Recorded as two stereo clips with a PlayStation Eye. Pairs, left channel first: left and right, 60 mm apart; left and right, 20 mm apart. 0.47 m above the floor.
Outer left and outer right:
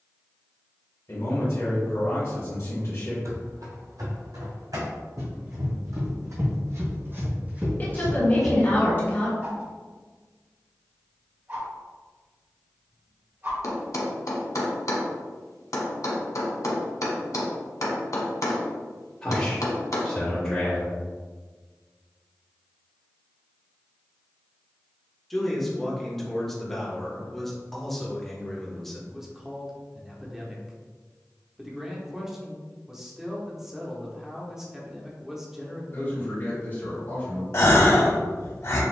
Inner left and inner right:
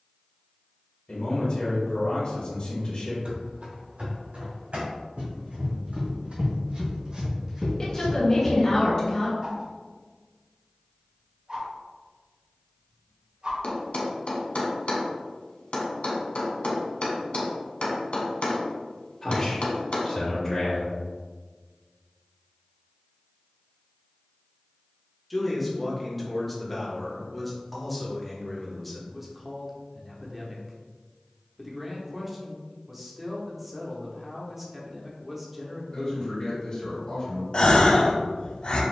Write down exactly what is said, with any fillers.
A momentary paroxysm seemed to shake. It took them maybe an hour to count. Hush, said Andrea. Julius, walking towards the bower, was also angry with Lucin. It was called an epidemic. But the grand question was still unsettled of how this epidemic was generated. Those who forget this are often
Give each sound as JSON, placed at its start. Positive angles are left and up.
{"t": 1.1, "sound": "a man speaking", "side_deg": 45, "distance_m": 1.4}
{"t": 3.2, "sound": "running footsteps", "side_deg": -60, "distance_m": 0.8}
{"t": 5.2, "sound": "running footsteps", "side_deg": -80, "distance_m": 2.0}
{"t": 7.8, "sound": "a woman speaking", "side_deg": 35, "distance_m": 1.5}
{"t": 9.4, "sound": "a whoosh", "side_deg": -40, "distance_m": 1.6}
{"t": 13.6, "sound": "a thud", "side_deg": 65, "distance_m": 0.8}
{"t": 19.2, "sound": "a man speaking", "side_deg": 10, "distance_m": 1.5}
{"t": 25.3, "sound": "a man speaking", "side_deg": 5, "distance_m": 1.0}
{"t": 29.1, "sound": "a man speaking", "side_deg": -5, "distance_m": 0.8}
{"t": 35.9, "sound": "a man speaking", "side_deg": 35, "distance_m": 1.7}
{"t": 37.5, "sound": "a gasp", "side_deg": 45, "distance_m": 0.6}